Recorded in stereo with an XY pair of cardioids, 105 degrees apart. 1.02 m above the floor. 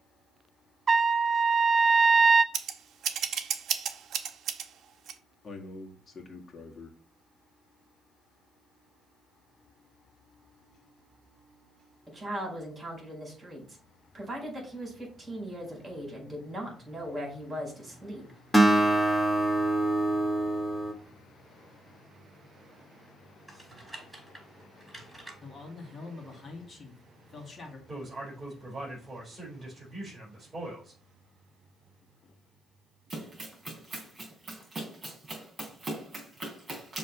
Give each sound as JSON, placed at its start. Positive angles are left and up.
{"t": 0.9, "sound": "a trumpet", "azimuth_deg": -35, "distance_m": 0.5}
{"t": 2.5, "sound": "scissors", "azimuth_deg": -65, "distance_m": 0.7}
{"t": 5.4, "sound": "a man speaking", "azimuth_deg": 35, "distance_m": 1.7}
{"t": 12.1, "sound": "a woman speaking", "azimuth_deg": -25, "distance_m": 4.5}
{"t": 18.5, "sound": "a guitar", "azimuth_deg": 5, "distance_m": 1.3}
{"t": 23.5, "sound": "typing on a keyboard", "azimuth_deg": 0, "distance_m": 5.5}
{"t": 25.4, "sound": "a man speaking", "azimuth_deg": 40, "distance_m": 2.0}
{"t": 27.9, "sound": "a man speaking", "azimuth_deg": -20, "distance_m": 4.0}
{"t": 33.1, "sound": "running footsteps", "azimuth_deg": -25, "distance_m": 4.5}